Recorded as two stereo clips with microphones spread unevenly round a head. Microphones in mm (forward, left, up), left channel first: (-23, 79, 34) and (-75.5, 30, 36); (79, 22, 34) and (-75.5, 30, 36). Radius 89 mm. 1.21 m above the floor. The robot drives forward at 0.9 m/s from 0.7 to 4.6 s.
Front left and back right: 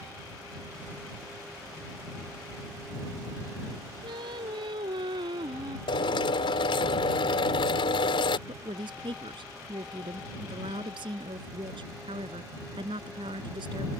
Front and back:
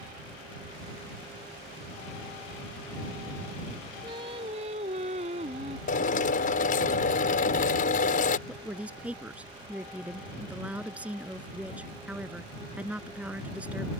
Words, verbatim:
What were these papers? He repeated, with a loud, obscene oath which, however, had not the power to disturb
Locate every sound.
4.0 s singing: 115° right; by 5.8 s 130° right
5.9 s a drill: 35° left
8.5 s a woman speaking: 100° right